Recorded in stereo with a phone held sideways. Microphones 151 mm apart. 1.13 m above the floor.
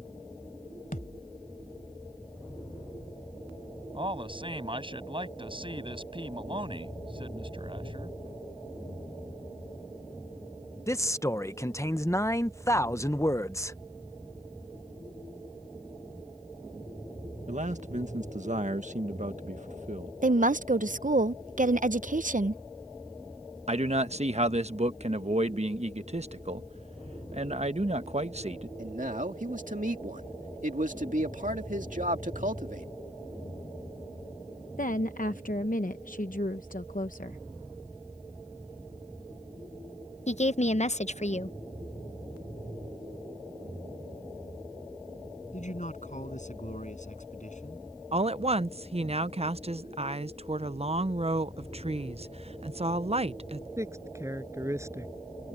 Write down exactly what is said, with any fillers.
"All the same, I should like to see this P. Maloney," said Mister Asher. This story contains nine thousand words. At last, Vincent's desires seemed about to be fulfilled. They must go to school, get an education. I do not see how this book can avoid being egotistical, and I do not quite see it. And now he was to meet one. It was to be a part of his job to cultivate. Then, after a minute, she drew still closer. He gave me a message for you. Did you not call this a glorious expedition? All at once, he now cast his eyes toward a long row of trees and saw a light. A fixed characteristic.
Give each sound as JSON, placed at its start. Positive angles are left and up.
{"t": 0.9, "sound": "a thud", "side_deg": 70}
{"t": 3.9, "sound": "a man speaking", "side_deg": -35}
{"t": 10.9, "sound": "a man speaking", "side_deg": 20}
{"t": 17.5, "sound": "a man speaking", "side_deg": -60}
{"t": 20.2, "sound": "a woman speaking", "side_deg": -65}
{"t": 23.7, "sound": "a man speaking", "side_deg": -50}
{"t": 28.8, "sound": "a man speaking", "side_deg": -65}
{"t": 34.8, "sound": "a woman speaking", "side_deg": 70}
{"t": 40.3, "sound": "a woman speaking", "side_deg": 50}
{"t": 45.5, "sound": "a man speaking", "side_deg": 60}
{"t": 48.1, "sound": "a woman speaking", "side_deg": -45}
{"t": 53.8, "sound": "a man speaking", "side_deg": -20}